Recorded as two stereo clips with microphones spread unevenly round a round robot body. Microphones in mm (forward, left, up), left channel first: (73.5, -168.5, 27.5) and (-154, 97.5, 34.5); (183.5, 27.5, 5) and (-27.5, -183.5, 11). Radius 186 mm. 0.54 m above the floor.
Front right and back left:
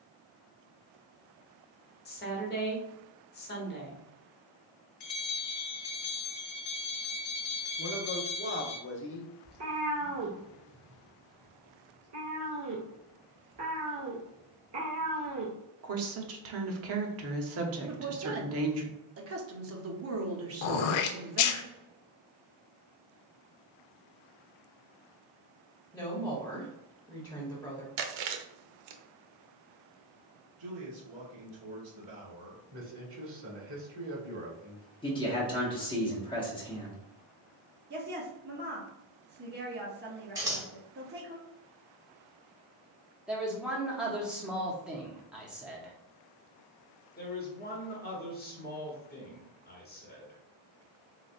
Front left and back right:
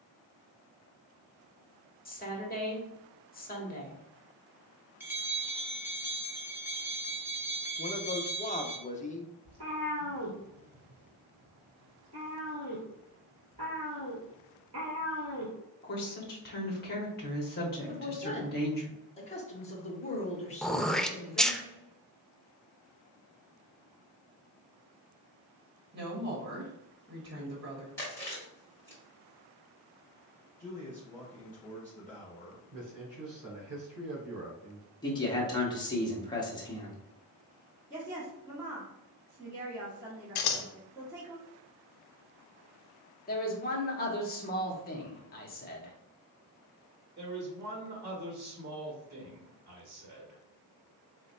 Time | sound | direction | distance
2.0 | a woman speaking | straight ahead | 1.3 m
5.0 | a bell | 55° right | 1.2 m
7.8 | a man speaking | 10° right | 0.8 m
9.4 | a cat meowing | 170° left | 1.5 m
15.8 | a woman speaking | 95° left | 0.9 m
17.9 | a woman speaking | 105° left | 0.9 m
20.6 | throat clearing | 45° right | 0.5 m
25.9 | a woman speaking | 130° right | 1.4 m
28.0 | chewing | 125° left | 0.7 m
30.6 | a man speaking | 125° left | 2 m
32.7 | a man speaking | straight behind | 1.9 m
35.0 | a man speaking | 5° right | 1.1 m
37.9 | a woman speaking | 150° left | 1.1 m
40.4 | scissors | 50° left | 0.6 m
43.3 | a man speaking | 45° left | 0.8 m
47.2 | a man speaking | 95° right | 1.2 m